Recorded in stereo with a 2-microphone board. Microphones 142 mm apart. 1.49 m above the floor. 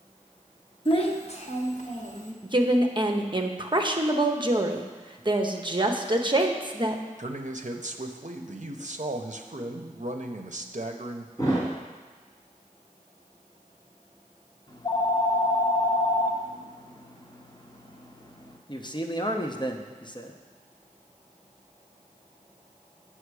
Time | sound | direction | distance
0.8 | a child speaking | 40° left (ahead or behind) | 1.0 m
2.4 | a woman speaking | 35° right (ahead or behind) | 0.8 m
7.2 | a man speaking | 60° right (ahead or behind) | 0.7 m
11.4 | a thud | 25° left (ahead or behind) | 2.0 m
14.7 | a phone ringing | 30° left (ahead or behind) | 0.8 m
18.7 | a man speaking | 35° left (ahead or behind) | 0.7 m